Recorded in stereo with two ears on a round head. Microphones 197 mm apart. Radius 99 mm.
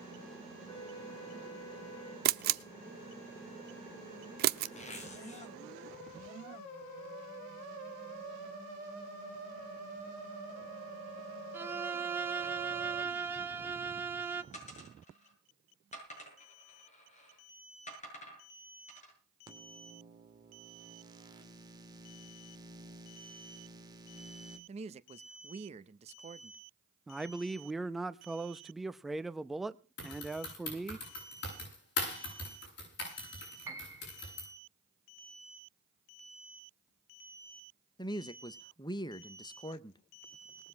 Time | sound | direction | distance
0.7 | a flute | 25° left (ahead or behind) | 8.5 m
2.2 | a camera shutter | 45° right (ahead or behind) | 0.8 m
4.8 | a zipper | 35° left (ahead or behind) | 4 m
11.5 | a violin | 10° right (ahead or behind) | 0.9 m
14.5 | a dropped coin | 35° left (ahead or behind) | 7 m
19.5 | a microwave | 20° right (ahead or behind) | 2.5 m
24.7 | a woman speaking | 30° right (ahead or behind) | 0.9 m
27.1 | a man speaking | centre (ahead or behind) | 0.6 m
30.0 | typing on a keyboard | 55° left (ahead or behind) | 9 m
33.6 | a piano | 15° right (ahead or behind) | 4.5 m
38.0 | a woman speaking | 20° left (ahead or behind) | 0.6 m